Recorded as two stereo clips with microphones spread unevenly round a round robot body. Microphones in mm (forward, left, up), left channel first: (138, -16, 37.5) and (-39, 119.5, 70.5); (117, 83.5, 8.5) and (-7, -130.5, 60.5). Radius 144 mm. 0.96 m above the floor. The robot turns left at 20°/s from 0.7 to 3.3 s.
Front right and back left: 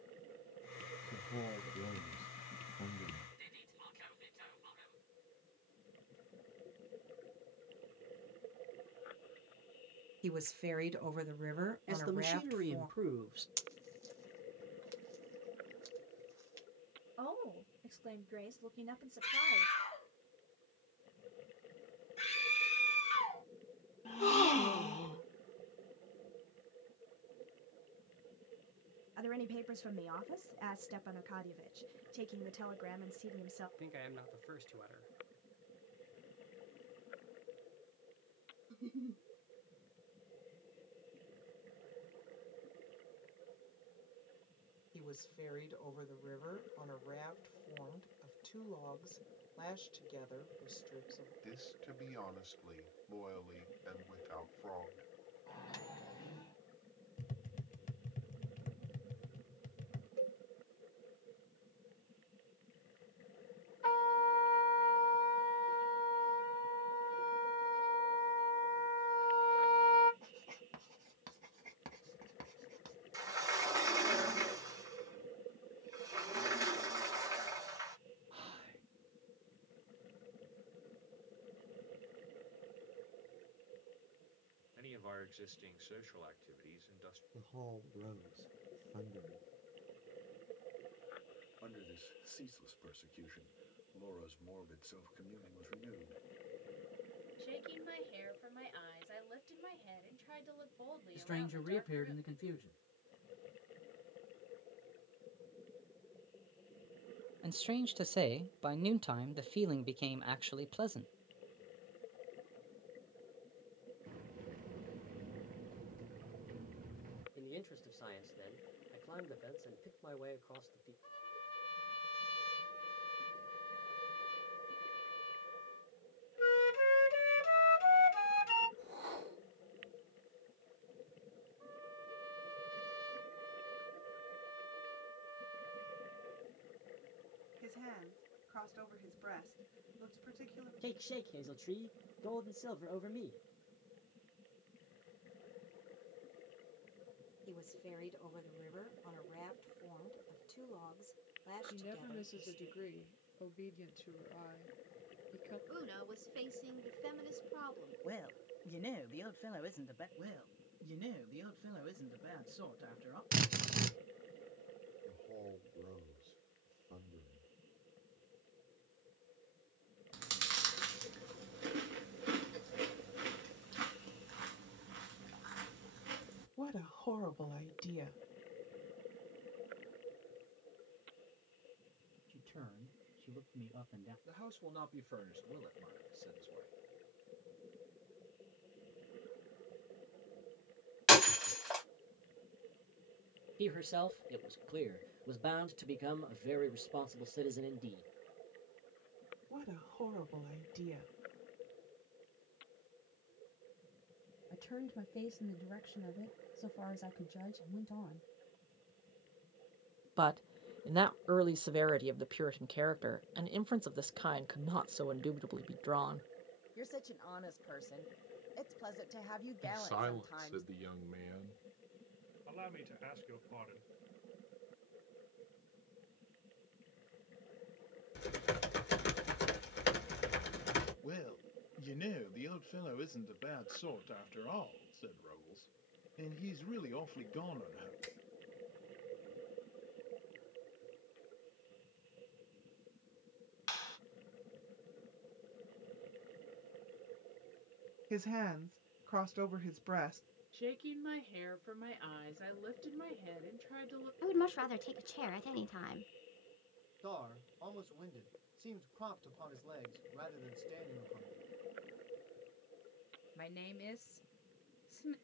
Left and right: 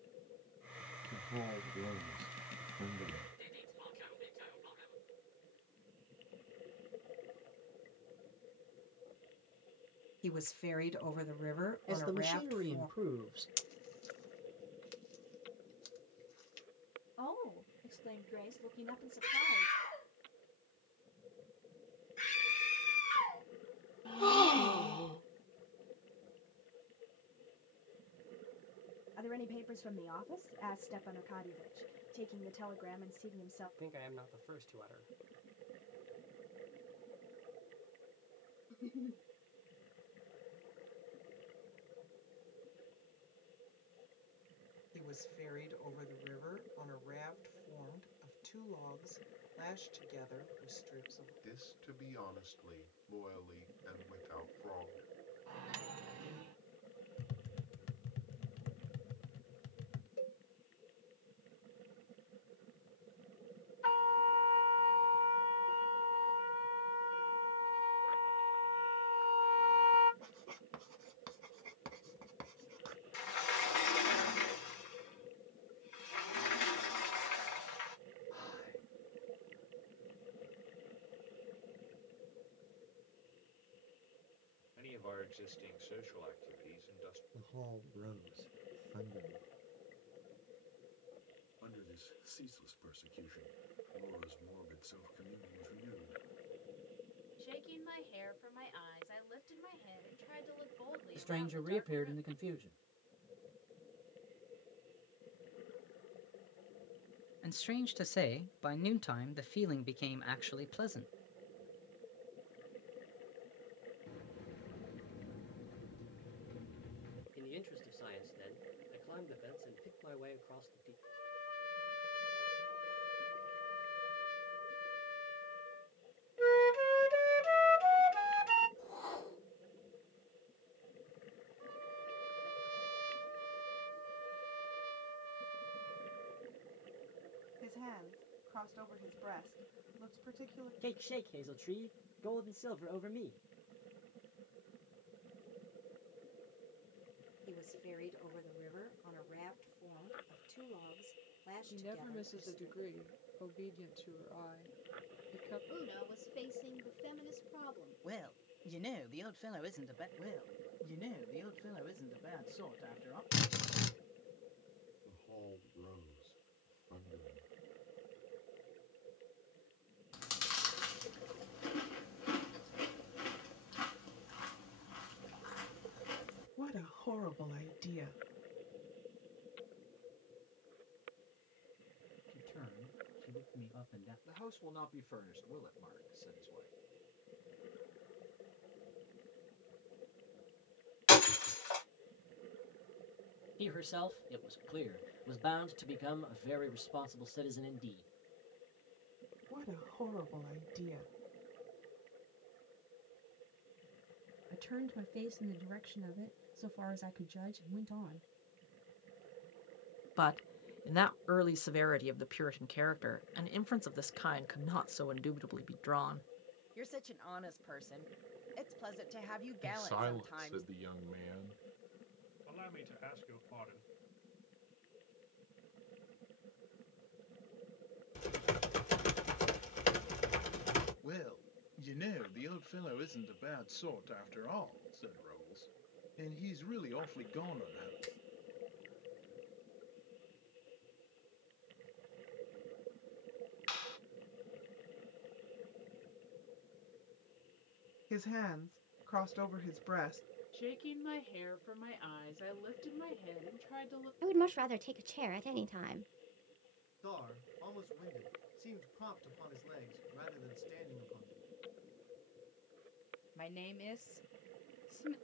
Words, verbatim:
To hide one's hunger. He was ferried over the river as the machinery improves. Oh, exclaimed Grace, looking up in surprise. Are there any papers from the office? Asked Stepan Arkadyevich, taking the telegram and seating himself. I think I am not the first to utter. He was ferried over the river on a raft formed of two logs lashed together with strips of... This to be honestly, loyally, and without fraud. Any of our existing social activities, industrial... The hall rose, thundering. Under this ceaseless persecution, Laura's morbid self-communing was renewed. Shaking my hair from my eyes, I lifted my head and tried to look boldly. The stranger the reappeared in the confusion. And strange to say, by noontime the feeling became actually pleasant. In the interest of science, then, I climbed the fence and picked my way across the deep... His hands, crossed over his breast, looked particularly... Shake, shake, hazel tree, gold and silver over me. He was ferried over the river on a raft formed of two logs lashed together. He never misses a degree, obedient to her eye. Cut... Una was facing the feminist problem. Well, you know, the old fellow isn't a bad... Well, you know, the old fellow isn't a bad sort after all. The hall rose, thundering. What a horrible idea. She turned. She looked me up and down. The house will not be furnished, will it, Mark? Said his wife. He herself, it was clear, was bound to become a very responsible citizen indeed. What a horrible idea. I turned my face in the direction of it, so far as I could judge, and went on. But, in that early severity of the Puritan character, an inference of this kind could not so indubitably be drawn. You're such an honest person. It's pleasant to have you gallant sometimes. Silence, said the young man. Allow me to ask your pardon. Well, you know, the old fellow isn't a bad sort after all, said Ruggles. And he's really awfully gone on her. His hands, crossed over his breast. Shaking my hair from my eyes, I lifted my head and tried to look... I would much rather take a chair at any time. Dar, almost winded, seemed propped upon his legs rather than standing upon them. My name is... Sm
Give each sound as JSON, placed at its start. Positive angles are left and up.
{"t": 1.1, "sound": "a man speaking", "azimuth_deg": -15, "distance_m": 1.1}
{"t": 3.4, "sound": "whispering", "azimuth_deg": 95, "distance_m": 2.0}
{"t": 10.2, "sound": "a woman speaking", "azimuth_deg": 95, "distance_m": 1.1}
{"t": 11.9, "sound": "a man speaking", "azimuth_deg": 160, "distance_m": 0.9}
{"t": 13.6, "sound": "a pop", "azimuth_deg": 80, "distance_m": 0.9}
{"t": 17.2, "sound": "a woman speaking", "azimuth_deg": 105, "distance_m": 1.6}
{"t": 19.2, "sound": "a scream", "azimuth_deg": 15, "distance_m": 1.2}
{"t": 24.1, "sound": "a gasp", "azimuth_deg": 5, "distance_m": 1.3}
{"t": 29.2, "sound": "a woman speaking", "azimuth_deg": 135, "distance_m": 0.5}
{"t": 33.8, "sound": "a man speaking", "azimuth_deg": 155, "distance_m": 0.7}
{"t": 38.7, "sound": "a giggle", "azimuth_deg": 155, "distance_m": 0.7}
{"t": 44.9, "sound": "a woman speaking", "azimuth_deg": 25, "distance_m": 1.6}
{"t": 51.4, "sound": "a man speaking", "azimuth_deg": 50, "distance_m": 1.9}
{"t": 55.5, "sound": "a microwave", "azimuth_deg": -100, "distance_m": 0.7}
{"t": 57.2, "sound": "tapping", "azimuth_deg": 20, "distance_m": 0.6}
{"t": 60.2, "sound": "a cowbell", "azimuth_deg": 120, "distance_m": 1.6}
{"t": 63.8, "sound": "a trumpet", "azimuth_deg": 35, "distance_m": 1.6}
{"t": 70.2, "sound": "writing", "azimuth_deg": -160, "distance_m": 0.9}
{"t": 73.1, "sound": "a sliding door", "azimuth_deg": 70, "distance_m": 1.1}
{"t": 78.3, "sound": "whispering", "azimuth_deg": 85, "distance_m": 0.7}
{"t": 84.8, "sound": "a man speaking", "azimuth_deg": 115, "distance_m": 1.4}
{"t": 87.3, "sound": "a man speaking", "azimuth_deg": -160, "distance_m": 0.6}
{"t": 91.6, "sound": "a man speaking", "azimuth_deg": 45, "distance_m": 1.7}
{"t": 97.4, "sound": "a woman speaking", "azimuth_deg": 100, "distance_m": 2.0}
{"t": 101.2, "sound": "a man speaking", "azimuth_deg": -40, "distance_m": 0.8}
{"t": 107.4, "sound": "a man speaking", "azimuth_deg": 70, "distance_m": 0.6}
{"t": 114.1, "sound": "a sliding door", "azimuth_deg": 85, "distance_m": 1.0}
{"t": 117.3, "sound": "a man speaking", "azimuth_deg": 30, "distance_m": 1.3}
{"t": 121.0, "sound": "a trumpet", "azimuth_deg": 25, "distance_m": 1.2}
{"t": 126.4, "sound": "a flute", "azimuth_deg": -45, "distance_m": 1.1}
{"t": 128.8, "sound": "a whoosh", "azimuth_deg": 100, "distance_m": 1.4}
{"t": 131.6, "sound": "a trumpet", "azimuth_deg": -140, "distance_m": 0.5}
{"t": 137.6, "sound": "a woman speaking", "azimuth_deg": 165, "distance_m": 1.4}
{"t": 140.8, "sound": "a man speaking", "azimuth_deg": 5, "distance_m": 0.8}
{"t": 147.5, "sound": "a woman speaking", "azimuth_deg": 20, "distance_m": 1.4}
{"t": 151.7, "sound": "a woman speaking", "azimuth_deg": 5, "distance_m": 1.1}
{"t": 155.7, "sound": "a woman speaking", "azimuth_deg": 125, "distance_m": 1.0}
{"t": 158.0, "sound": "a man speaking", "azimuth_deg": 5, "distance_m": 0.6}
{"t": 160.2, "sound": "a man speaking", "azimuth_deg": 140, "distance_m": 0.9}
{"t": 163.3, "sound": "a drill", "azimuth_deg": 85, "distance_m": 0.7}
{"t": 165.1, "sound": "a man speaking", "azimuth_deg": 100, "distance_m": 1.7}
{"t": 170.1, "sound": "chewing", "azimuth_deg": 110, "distance_m": 0.6}
{"t": 176.6, "sound": "a woman speaking", "azimuth_deg": 30, "distance_m": 1.7}
{"t": 182.3, "sound": "a man speaking", "azimuth_deg": 80, "distance_m": 1.3}
{"t": 184.2, "sound": "a man speaking", "azimuth_deg": 105, "distance_m": 1.3}
{"t": 191.1, "sound": "breaking glass", "azimuth_deg": 55, "distance_m": 1.8}
{"t": 193.6, "sound": "a man speaking", "azimuth_deg": 90, "distance_m": 1.2}
{"t": 199.5, "sound": "a woman speaking", "azimuth_deg": 165, "distance_m": 1.1}
{"t": 204.5, "sound": "a woman speaking", "azimuth_deg": -100, "distance_m": 0.7}
{"t": 210.2, "sound": "a woman speaking", "azimuth_deg": 70, "distance_m": 0.5}
{"t": 216.8, "sound": "a woman speaking", "azimuth_deg": 0, "distance_m": 0.5}
{"t": 219.6, "sound": "a man speaking", "azimuth_deg": -170, "distance_m": 0.5}
{"t": 222.5, "sound": "a man speaking", "azimuth_deg": 95, "distance_m": 1.2}
{"t": 228.2, "sound": "typing on a keyboard", "azimuth_deg": 0, "distance_m": 1.1}
{"t": 231.0, "sound": "a man speaking", "azimuth_deg": 15, "distance_m": 0.9}
{"t": 238.0, "sound": "a finger snap", "azimuth_deg": 40, "distance_m": 1.8}
{"t": 243.7, "sound": "a clap", "azimuth_deg": 40, "distance_m": 2.0}
{"t": 248.1, "sound": "a woman speaking", "azimuth_deg": 85, "distance_m": 0.8}
{"t": 250.5, "sound": "a woman speaking", "azimuth_deg": 105, "distance_m": 1.4}
{"t": 254.2, "sound": "a woman speaking", "azimuth_deg": -55, "distance_m": 0.5}
{"t": 257.0, "sound": "a man speaking", "azimuth_deg": 70, "distance_m": 1.3}
{"t": 263.4, "sound": "a woman speaking", "azimuth_deg": 5, "distance_m": 0.9}